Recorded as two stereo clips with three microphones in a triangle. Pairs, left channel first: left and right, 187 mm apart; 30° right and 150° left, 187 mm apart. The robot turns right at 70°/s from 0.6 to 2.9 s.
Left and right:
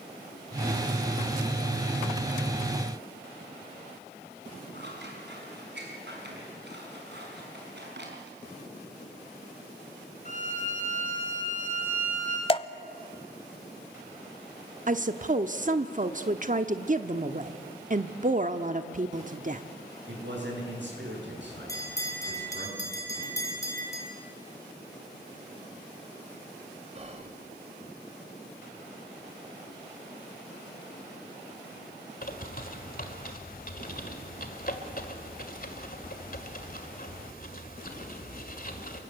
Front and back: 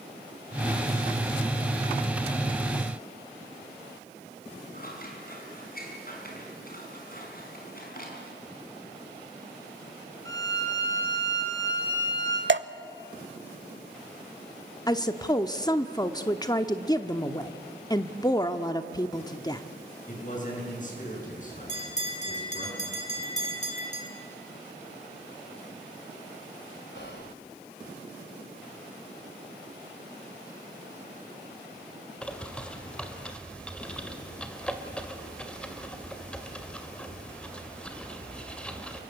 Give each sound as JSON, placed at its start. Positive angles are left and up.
{"t": 4.7, "sound": "scissors", "azimuth_deg": -70, "distance_m": 5.0}
{"t": 10.2, "sound": "a violin", "azimuth_deg": 40, "distance_m": 5.0}
{"t": 12.5, "sound": "dripping", "azimuth_deg": 150, "distance_m": 0.8}
{"t": 14.9, "sound": "a woman speaking", "azimuth_deg": -90, "distance_m": 1.0}
{"t": 20.1, "sound": "a man speaking", "azimuth_deg": -75, "distance_m": 8.5}
{"t": 21.7, "sound": "a bell", "azimuth_deg": 15, "distance_m": 3.5}
{"t": 26.9, "sound": "whispering", "azimuth_deg": -35, "distance_m": 2.5}
{"t": 32.2, "sound": "a bird", "azimuth_deg": 55, "distance_m": 2.0}